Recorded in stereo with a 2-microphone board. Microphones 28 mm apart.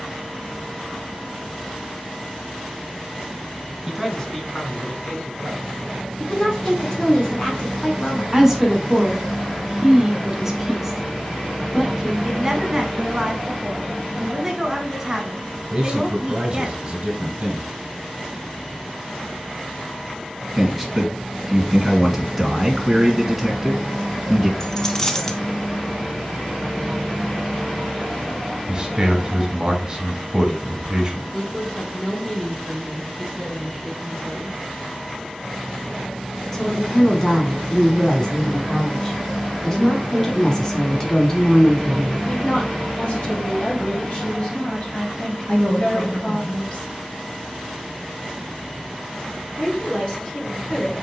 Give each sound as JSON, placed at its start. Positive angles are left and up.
{"t": 3.9, "sound": "a man speaking", "side_deg": -10, "distance_m": 1.2}
{"t": 6.2, "sound": "a woman speaking", "side_deg": 35, "distance_m": 1.5}
{"t": 8.3, "sound": "a woman speaking", "side_deg": -15, "distance_m": 1.2}
{"t": 12.2, "sound": "a woman speaking", "side_deg": -15, "distance_m": 1.1}
{"t": 15.7, "sound": "a man speaking", "side_deg": -30, "distance_m": 1.5}
{"t": 20.6, "sound": "a man speaking", "side_deg": 0, "distance_m": 2.0}
{"t": 24.6, "sound": "a dropped coin", "side_deg": 20, "distance_m": 0.5}
{"t": 28.7, "sound": "a man speaking", "side_deg": -25, "distance_m": 1.1}
{"t": 31.3, "sound": "a woman speaking", "side_deg": 5, "distance_m": 1.1}
{"t": 36.5, "sound": "a woman speaking", "side_deg": 20, "distance_m": 1.2}
{"t": 42.3, "sound": "a woman speaking", "side_deg": 50, "distance_m": 2.0}
{"t": 45.5, "sound": "a woman speaking", "side_deg": 50, "distance_m": 1.8}
{"t": 49.6, "sound": "a woman speaking", "side_deg": 35, "distance_m": 3.0}